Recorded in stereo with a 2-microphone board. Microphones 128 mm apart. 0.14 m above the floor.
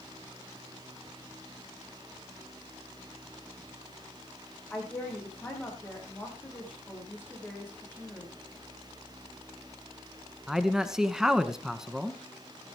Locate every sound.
4.7 s a woman speaking: 15° left (ahead or behind), 8.5 m
10.5 s a man speaking: 5° right (ahead or behind), 1.2 m